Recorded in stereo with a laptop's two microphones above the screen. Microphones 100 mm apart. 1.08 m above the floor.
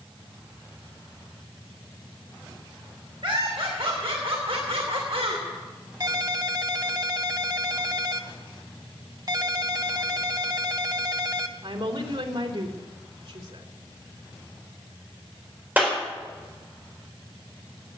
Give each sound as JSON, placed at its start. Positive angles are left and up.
{"t": 3.2, "sound": "laughter", "side_deg": -65, "distance_m": 3.0}
{"t": 6.0, "sound": "a ringtone", "side_deg": -40, "distance_m": 0.8}
{"t": 11.6, "sound": "a woman speaking", "side_deg": -75, "distance_m": 3.0}
{"t": 15.8, "sound": "a clap", "side_deg": -20, "distance_m": 4.0}